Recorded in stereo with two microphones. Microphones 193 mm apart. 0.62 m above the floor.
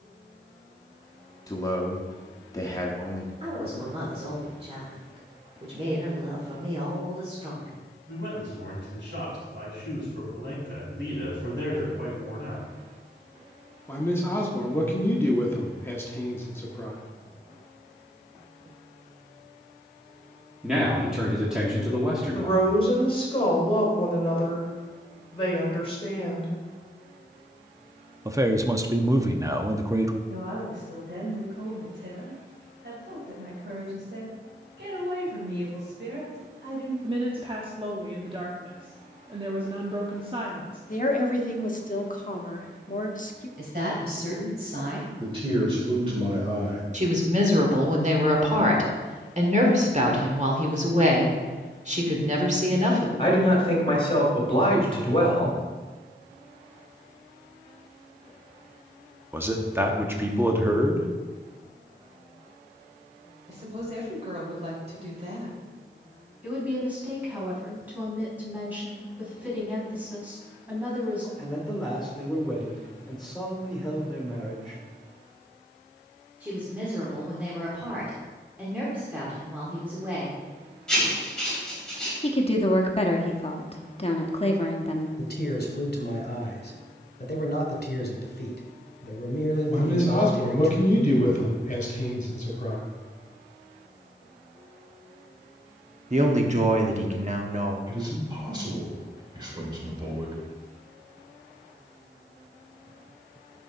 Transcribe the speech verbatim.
to love that had only I was my mother's only child, which made her love for me all the stronger. We went this morning to the shop to buy shoes for Blanca and Lita, for theirs are quite worn out. Why, Miss Osborne, what can you do with them? Asked Haynes in surprise. Now he turned his attention to the western The line. rose and the skull love one another. They understand. Affairs must be moving now in the great... While I was still deadly cold and timid, I poked at my courage and said, "Get away from me, evil spirit. I do..." Minutes passed slowly in the darkness, and there was an unbroken silence. There everything was still calmer, more obscure. Is that a certain sign? The tears flew to my eye. She was miserable when they were apart, and nervous about him while he was away. She could never see enough of him. I do not think myself obliged to dwell. Was it that which people had heard? I suppose every girl would like to do that. It would be a mistake, however, to omit to mention, with fitting emphasis, another result. And at the last they were wedded, and solemnly held their marriage. She was miserable when they were apart, and nervous about him while he was away. He could do the work better, he thought, down at Clavering than... The tears flew to my eyes, but they were not the tears of defeat. They were merely... Why, Miss Osborne, what can you do with them? Asked Haynes in surprise. The only joy that he can now know. It isn't possible, exclaimed Smith Oldwick.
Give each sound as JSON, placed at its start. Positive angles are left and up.
{"t": 1.5, "sound": "a man speaking", "side_deg": 20, "distance_m": 1.0}
{"t": 3.4, "sound": "a woman speaking", "side_deg": -30, "distance_m": 2.0}
{"t": 8.1, "sound": "a man speaking", "side_deg": -75, "distance_m": 4.0}
{"t": 13.9, "sound": "a man speaking", "side_deg": 10, "distance_m": 1.0}
{"t": 20.6, "sound": "a man speaking", "side_deg": -5, "distance_m": 1.3}
{"t": 22.3, "sound": "a woman speaking", "side_deg": 30, "distance_m": 3.0}
{"t": 28.2, "sound": "a man speaking", "side_deg": -15, "distance_m": 0.6}
{"t": 30.3, "sound": "a woman speaking", "side_deg": -70, "distance_m": 2.5}
{"t": 37.0, "sound": "a woman speaking", "side_deg": -25, "distance_m": 0.9}
{"t": 40.9, "sound": "a woman speaking", "side_deg": 45, "distance_m": 1.2}
{"t": 43.6, "sound": "a woman speaking", "side_deg": -55, "distance_m": 3.5}
{"t": 45.2, "sound": "a man speaking", "side_deg": -30, "distance_m": 1.7}
{"t": 46.9, "sound": "a woman speaking", "side_deg": -40, "distance_m": 1.6}
{"t": 53.2, "sound": "a man speaking", "side_deg": 30, "distance_m": 2.5}
{"t": 59.3, "sound": "a man speaking", "side_deg": -10, "distance_m": 0.9}
{"t": 63.5, "sound": "a woman speaking", "side_deg": -35, "distance_m": 3.0}
{"t": 66.4, "sound": "a woman speaking", "side_deg": -10, "distance_m": 3.5}
{"t": 71.4, "sound": "a man speaking", "side_deg": -5, "distance_m": 2.5}
{"t": 76.4, "sound": "a woman speaking", "side_deg": -10, "distance_m": 1.9}
{"t": 80.9, "sound": "writing", "side_deg": 5, "distance_m": 3.5}
{"t": 82.2, "sound": "a woman speaking", "side_deg": 30, "distance_m": 1.0}
{"t": 85.2, "sound": "a man speaking", "side_deg": 55, "distance_m": 1.8}
{"t": 89.7, "sound": "a man speaking", "side_deg": 40, "distance_m": 2.5}
{"t": 96.1, "sound": "a man speaking", "side_deg": -40, "distance_m": 1.0}
{"t": 97.9, "sound": "a man speaking", "side_deg": -20, "distance_m": 2.5}